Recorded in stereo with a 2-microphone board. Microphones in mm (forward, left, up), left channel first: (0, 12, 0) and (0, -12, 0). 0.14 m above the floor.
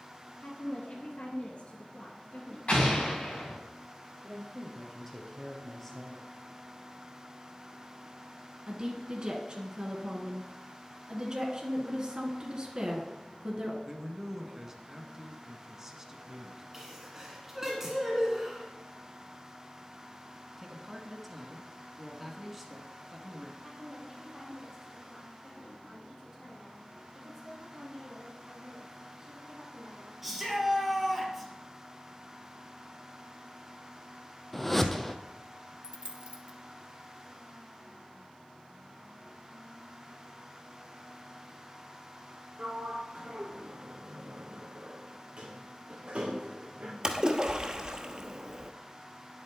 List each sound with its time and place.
0.4 s a woman speaking: 60° left (ahead or behind), 2.5 m
2.7 s an explosion: 50° left (ahead or behind), 5 m
4.2 s a woman speaking: 10° left (ahead or behind), 2.5 m
8.7 s a woman speaking: 35° right (ahead or behind), 2.0 m
13.8 s a man speaking: 20° right (ahead or behind), 1.2 m
16.7 s a sneeze: 15° right (ahead or behind), 1.7 m
20.6 s a man speaking: 5° right (ahead or behind), 1.1 m
23.6 s a woman speaking: 20° right (ahead or behind), 5.5 m
30.2 s a shout: 5° right (ahead or behind), 3 m
34.5 s a whoosh: 10° left (ahead or behind), 0.8 m
35.8 s a dropped coin: 40° right (ahead or behind), 1.0 m
42.6 s a sliding door: 50° right (ahead or behind), 2.5 m
47.0 s a splash: 35° right (ahead or behind), 1.0 m